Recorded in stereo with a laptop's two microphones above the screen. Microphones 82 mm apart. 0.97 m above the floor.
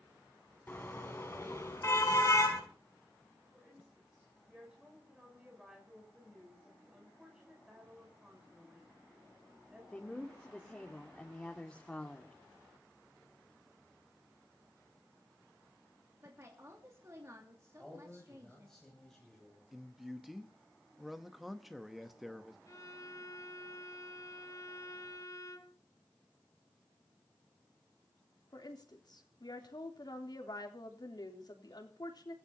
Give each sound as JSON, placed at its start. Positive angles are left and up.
{"t": 0.7, "sound": "a car horn", "side_deg": 25, "distance_m": 3.0}
{"t": 3.5, "sound": "a woman speaking", "side_deg": -10, "distance_m": 8.0}
{"t": 9.9, "sound": "a woman speaking", "side_deg": 10, "distance_m": 2.0}
{"t": 16.2, "sound": "a woman speaking", "side_deg": -35, "distance_m": 2.5}
{"t": 17.8, "sound": "a man speaking", "side_deg": 5, "distance_m": 7.0}
{"t": 19.7, "sound": "a man speaking", "side_deg": 0, "distance_m": 0.9}
{"t": 22.7, "sound": "a violin", "side_deg": 45, "distance_m": 2.5}
{"t": 28.5, "sound": "a woman speaking", "side_deg": 55, "distance_m": 3.0}